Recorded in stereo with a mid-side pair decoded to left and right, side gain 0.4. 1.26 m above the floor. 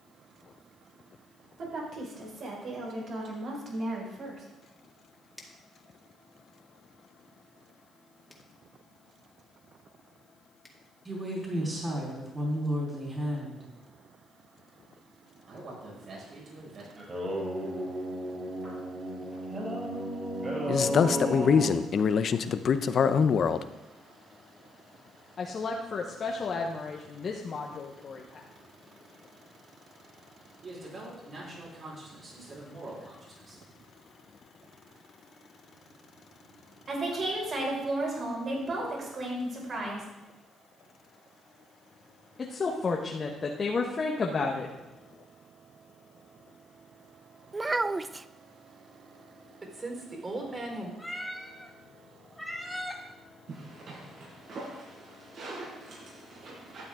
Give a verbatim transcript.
But Baptista said the elder daughter must marry first. He waved me aside with one lordly hand. I want the vestry to investigate. Hello. Hello. It is thus that we reason in relation to the brutes of our own world. I select for a special admiration this modulatory path. He has developed national consciousness instead of moral consciousness. As they came in sight of Flora's home, they both exclaimed in surprise. It's so fortunate that they were frank about it. Mouse! But since the old man had...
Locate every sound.
1.6 s a woman speaking: 65° right, 4.5 m; by 4.5 s 60° right, 6 m
5.4 s a finger snap: 15° left, 2 m
11.1 s a woman speaking: 25° right, 4 m
15.4 s a man speaking: 60° right, 6 m
17.0 s singing: 35° right, 5 m
20.7 s a man speaking: 55° left, 0.7 m
25.4 s a woman speaking: 50° left, 1.1 m
30.6 s a man speaking: 55° right, 5 m
36.9 s a woman speaking: 50° right, 5.5 m
42.4 s a woman speaking: 40° left, 1.1 m
47.5 s a child speaking: 25° right, 0.5 m
49.6 s a woman speaking: 35° right, 4 m
51.0 s a cat meowing: straight ahead, 1.7 m
53.5 s a zipper: 65° right, 6 m